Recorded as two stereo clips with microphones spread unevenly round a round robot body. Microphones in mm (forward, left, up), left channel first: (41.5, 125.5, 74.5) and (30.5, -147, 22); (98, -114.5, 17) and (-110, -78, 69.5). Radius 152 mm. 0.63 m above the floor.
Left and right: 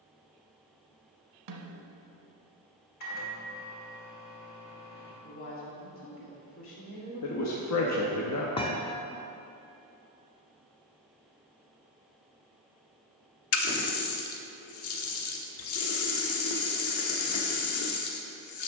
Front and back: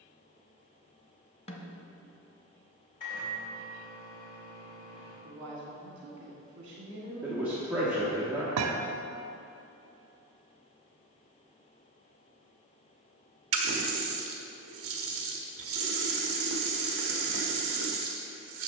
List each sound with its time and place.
1.5 s a snare drum: 75° right, 1.2 m
3.0 s a microwave: 60° left, 2.0 m
5.2 s a woman speaking: 130° left, 1.9 m
7.2 s a man speaking: 75° left, 0.8 m
8.6 s a thud: 160° left, 0.6 m
13.5 s a running tap: 130° left, 0.7 m